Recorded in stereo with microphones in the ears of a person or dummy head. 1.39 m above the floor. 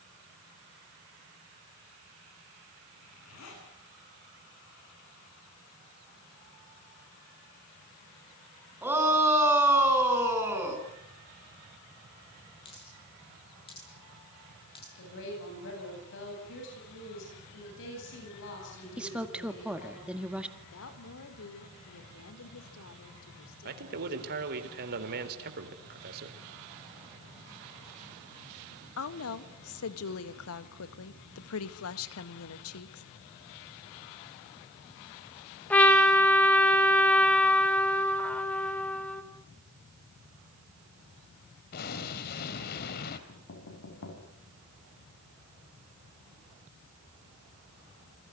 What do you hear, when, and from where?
2.9 s a zipper: 80° left, 9.5 m
8.8 s a shout: 10° right (ahead or behind), 8 m
12.7 s a dropped coin: 25° left (ahead or behind), 9.5 m
15.0 s a woman speaking: 75° left (ahead or behind), 9.5 m
19.0 s a woman speaking: 5° right (ahead or behind), 2 m
20.6 s a woman speaking: 80° left, 5.5 m
23.6 s a man speaking: 55° right (ahead or behind), 4 m
29.0 s a woman speaking: 85° left, 1.9 m
35.7 s a trumpet: 10° left (ahead or behind), 2.5 m
41.7 s an explosion: 55° left (ahead or behind), 3 m
43.3 s knocking: 75° left (ahead or behind), 6 m